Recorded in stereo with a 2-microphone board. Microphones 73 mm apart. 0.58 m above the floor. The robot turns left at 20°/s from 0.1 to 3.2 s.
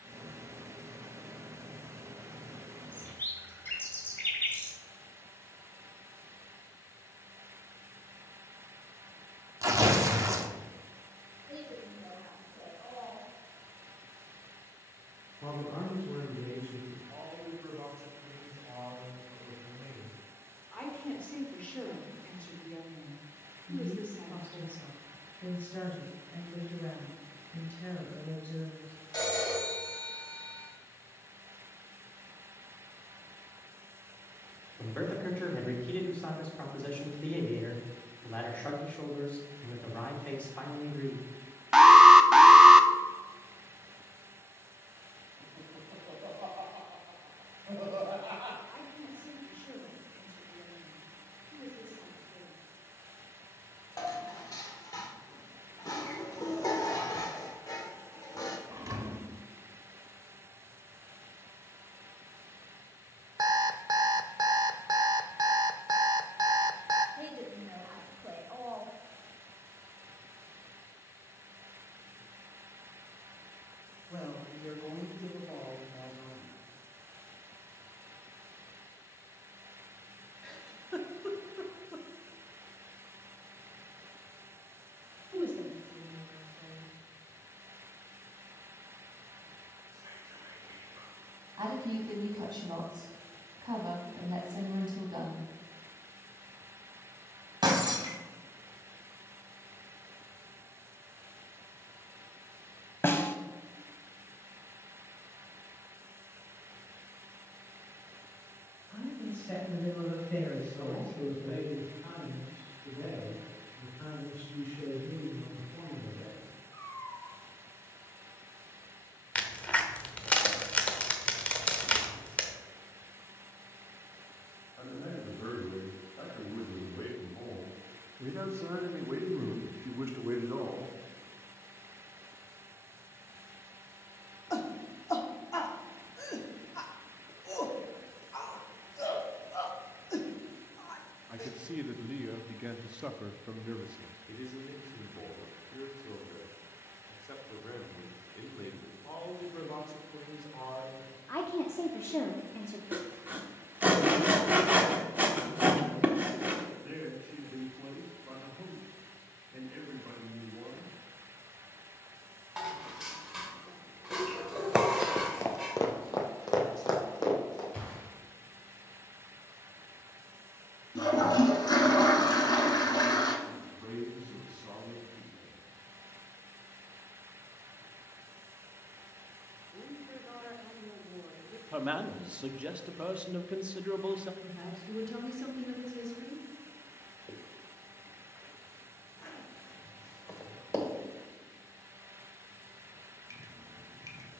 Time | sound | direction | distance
2.9 | a bird | 20° left (ahead or behind) | 1.9 m
9.6 | tearing paper | 45° right (ahead or behind) | 0.9 m
11.5 | a woman speaking | 55° left (ahead or behind) | 4.5 m
15.4 | a man speaking | 55° left (ahead or behind) | 1.8 m
17.1 | a man speaking | 40° right (ahead or behind) | 3.5 m
20.7 | a woman speaking | 20° left (ahead or behind) | 2 m
23.7 | a woman speaking | 25° left (ahead or behind) | 2.5 m
29.1 | a phone ringing | 65° left (ahead or behind) | 3 m
34.8 | a man speaking | 20° left (ahead or behind) | 2.0 m
41.7 | an alarm | 10° right (ahead or behind) | 0.6 m
45.4 | laughter | 75° right (ahead or behind) | 3.5 m
48.7 | a woman speaking | 25° left (ahead or behind) | 2 m
54.0 | dishes clattering | 55° left (ahead or behind) | 1.2 m
58.7 | a thud | 55° right (ahead or behind) | 1.2 m
63.4 | an alarm clock | 60° right (ahead or behind) | 0.6 m
67.2 | a woman speaking | 25° right (ahead or behind) | 1.5 m
74.1 | a woman speaking | 45° left (ahead or behind) | 2 m
80.4 | a giggle | 5° left (ahead or behind) | 1.3 m
85.3 | a woman speaking | 30° right (ahead or behind) | 2 m
89.9 | whispering | 60° right (ahead or behind) | 2 m
91.6 | a woman speaking | 75° right (ahead or behind) | 3 m
97.6 | breaking glass | 80° right | 2.5 m
103.0 | a snare drum | 35° left (ahead or behind) | 0.7 m
108.9 | a man speaking | 20° left (ahead or behind) | 3 m
110.7 | a man speaking | 25° left (ahead or behind) | 4 m
116.7 | a cat meowing | 50° left (ahead or behind) | 1.8 m
119.3 | a crack | 15° left (ahead or behind) | 0.9 m
124.8 | a man speaking | 65° left (ahead or behind) | 3 m
128.2 | a man speaking | 35° right (ahead or behind) | 1.3 m
134.5 | a shout | 45° left (ahead or behind) | 1.1 m
141.3 | a man speaking | 15° right (ahead or behind) | 0.6 m
144.3 | a man speaking | 40° left (ahead or behind) | 1.1 m
149.0 | a man speaking | 60° left (ahead or behind) | 1.7 m
151.3 | a woman speaking | 35° left (ahead or behind) | 0.8 m
152.9 | sawing | 25° right (ahead or behind) | 1.0 m
156.8 | a man speaking | 20° right (ahead or behind) | 1.6 m
162.6 | dishes clattering | 10° right (ahead or behind) | 1.5 m
164.8 | running footsteps | 15° right (ahead or behind) | 0.5 m
167.7 | a gunshot | 15° left (ahead or behind) | 3.5 m
170.9 | a toilet flushing | 70° left (ahead or behind) | 1.1 m
173.5 | a man speaking | 15° right (ahead or behind) | 4 m
179.7 | a woman speaking | 5° left (ahead or behind) | 1.3 m
181.7 | a man speaking | 15° right (ahead or behind) | 0.6 m
184.4 | a woman speaking | 10° left (ahead or behind) | 1.8 m
187.3 | a zipper | 40° left (ahead or behind) | 1.6 m
193.3 | dripping | 55° right (ahead or behind) | 1.3 m